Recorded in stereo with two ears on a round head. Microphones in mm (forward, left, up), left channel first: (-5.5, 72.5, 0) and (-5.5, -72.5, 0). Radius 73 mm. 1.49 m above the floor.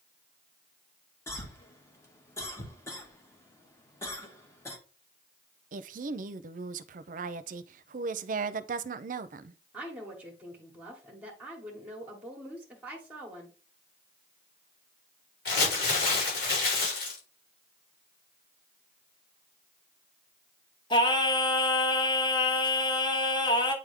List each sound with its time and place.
1.3 s a cough: 15° left (ahead or behind), 1.7 m
5.7 s a woman speaking: 55° right (ahead or behind), 0.5 m
9.7 s a woman speaking: 5° right (ahead or behind), 1.7 m
15.4 s crumpling: 70° left (ahead or behind), 5.5 m
20.9 s singing: 30° left (ahead or behind), 1.1 m